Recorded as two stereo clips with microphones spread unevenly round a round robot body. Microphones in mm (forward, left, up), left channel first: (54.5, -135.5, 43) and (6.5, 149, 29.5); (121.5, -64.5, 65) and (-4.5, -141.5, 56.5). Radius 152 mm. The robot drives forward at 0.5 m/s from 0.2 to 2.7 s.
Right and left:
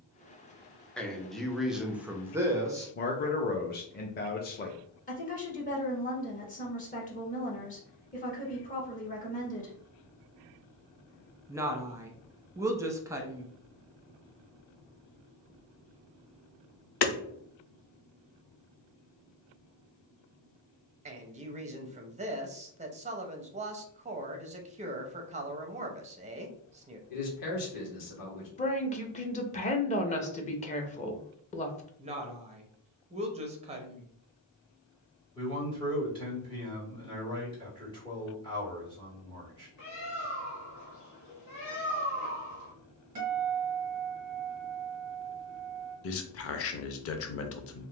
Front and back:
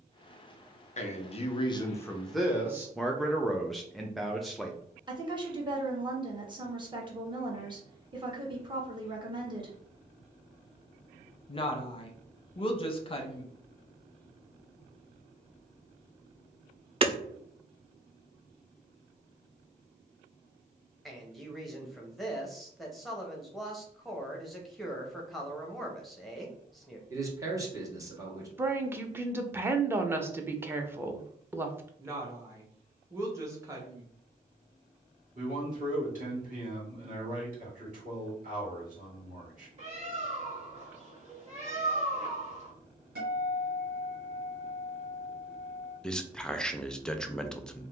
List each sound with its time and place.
1.0 s a man speaking: 10° left, 0.8 m; by 2.9 s 160° left, 0.6 m
3.0 s a man speaking: 65° right, 0.5 m
5.1 s a woman speaking: 130° right, 1.1 m
11.5 s a woman speaking: 30° left, 0.5 m
17.0 s hammering: 95° right, 0.7 m
21.1 s a man speaking: 125° left, 0.6 m
27.1 s a man speaking: 80° right, 1.4 m
28.6 s a woman speaking: 110° right, 0.6 m
32.0 s a woman speaking: 155° left, 0.6 m
35.4 s a man speaking: 155° right, 1.9 m
39.8 s a bird: 120° right, 1.6 m
43.1 s a guitar: 165° left, 1.8 m
46.0 s a man speaking: 55° right, 0.6 m